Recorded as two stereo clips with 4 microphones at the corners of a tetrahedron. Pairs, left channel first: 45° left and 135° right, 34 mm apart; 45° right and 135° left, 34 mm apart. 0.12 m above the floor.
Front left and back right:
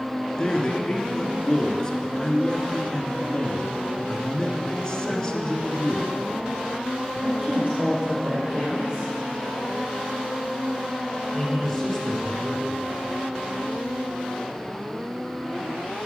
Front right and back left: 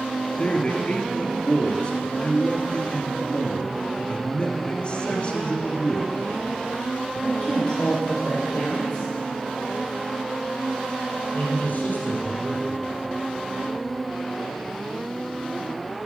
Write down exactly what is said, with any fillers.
There the hateful wars I left you in alone and met the assassins of the wood. I can't talk of that dance. Even the sisters are hurt.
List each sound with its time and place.
0.4 s a man speaking: 10° right, 1.4 m
7.2 s a woman speaking: 90° right, 3 m
11.3 s a man speaking: 40° right, 3.5 m